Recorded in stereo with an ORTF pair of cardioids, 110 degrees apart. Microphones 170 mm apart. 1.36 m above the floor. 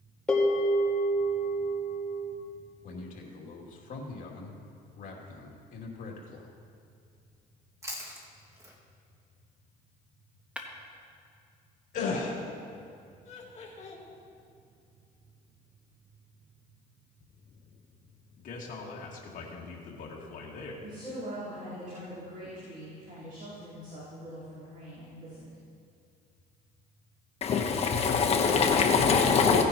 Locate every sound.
0.3 s a bell: 5° left, 2.5 m
2.8 s a man speaking: 55° left, 2.5 m
7.8 s chewing: 20° right, 2 m
10.6 s breaking glass: 5° right, 1.3 m
11.9 s a gasp: 55° left, 3.5 m
13.2 s laughter: 40° left, 3 m
18.4 s a man speaking: 55° left, 1.8 m
20.8 s a woman speaking: 50° right, 4 m
27.4 s boiling: 40° left, 1.0 m